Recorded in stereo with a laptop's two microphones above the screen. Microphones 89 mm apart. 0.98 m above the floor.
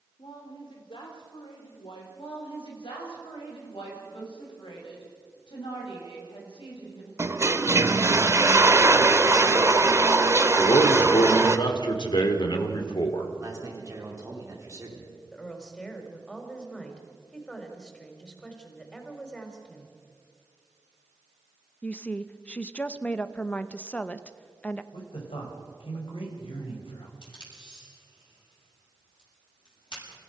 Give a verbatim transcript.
While his exasperated wife, while his exasperated wife vociferated, Thénardier had seated himself. The road is more faster today than ever before. Last night the Earl told me that for certain. The Earl stared with all his might. He thought it the strangest question that ever was asked him. You see, she's just made up her mind to sell it, and... With the thought came a great yearning for him.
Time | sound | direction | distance
0.2 | a woman speaking | 55° left (ahead or behind) | 2.5 m
2.2 | a woman speaking | 75° left (ahead or behind) | 7 m
7.2 | a toilet flushing | 35° right (ahead or behind) | 0.8 m
10.6 | a man speaking | 60° left (ahead or behind) | 3 m
13.4 | a man speaking | 35° right (ahead or behind) | 2.5 m
15.3 | a woman speaking | 10° left (ahead or behind) | 4.5 m
21.8 | a woman speaking | 15° left (ahead or behind) | 0.6 m
24.9 | a man speaking | 80° left | 5 m
27.2 | tape being pulled | 70° left (ahead or behind) | 9 m